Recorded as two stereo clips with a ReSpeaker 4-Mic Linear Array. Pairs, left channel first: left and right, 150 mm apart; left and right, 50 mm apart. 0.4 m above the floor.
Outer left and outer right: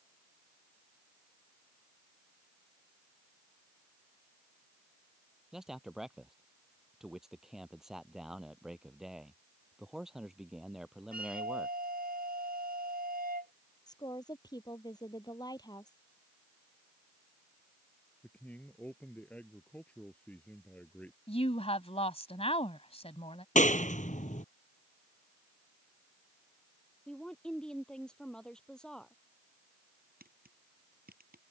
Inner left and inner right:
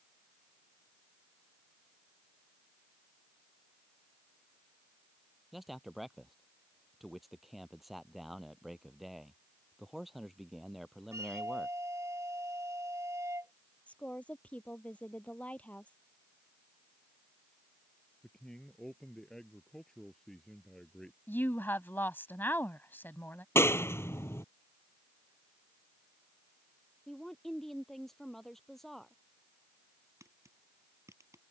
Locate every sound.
5.5 s a man speaking: 5° right (ahead or behind)
11.1 s a flute: 80° right
13.9 s a woman speaking: 25° left (ahead or behind)
18.2 s a man speaking: 10° left (ahead or behind)
21.3 s a woman speaking: 40° left (ahead or behind)
23.6 s a clap: 55° left (ahead or behind)
27.1 s a woman speaking: 5° left (ahead or behind)
30.2 s tapping: 85° right